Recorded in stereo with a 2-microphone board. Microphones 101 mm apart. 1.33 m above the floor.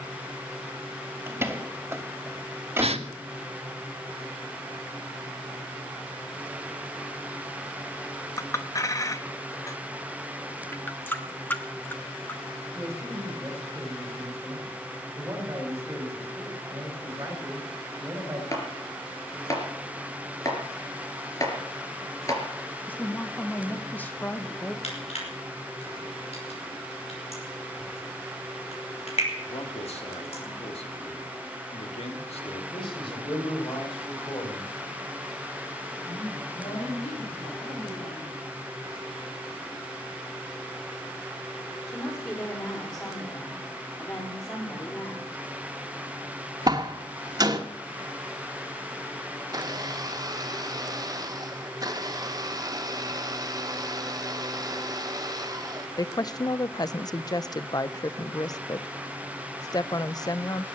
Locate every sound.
1.3 s a door slam: 20° right (ahead or behind), 2 m
2.8 s a gasp: 70° right (ahead or behind), 1.1 m
8.4 s a clink: 30° left (ahead or behind), 0.8 m
10.7 s a running tap: 20° left (ahead or behind), 1.2 m
12.7 s a man speaking: 20° right (ahead or behind), 6.5 m
18.5 s chopping: 30° left (ahead or behind), 3.5 m
22.9 s a woman speaking: 15° left (ahead or behind), 1.5 m
24.8 s crushing: 75° left (ahead or behind), 5 m
29.4 s a man speaking: 75° left (ahead or behind), 2.5 m
32.7 s a man speaking: 55° left (ahead or behind), 5.5 m
36.0 s a woman speaking: 75° left (ahead or behind), 8.5 m
41.9 s a woman speaking: 30° left (ahead or behind), 5 m
46.7 s a door slam: 40° right (ahead or behind), 1.7 m
49.4 s a blender: 35° right (ahead or behind), 1.0 m
56.0 s a woman speaking: 35° left (ahead or behind), 0.5 m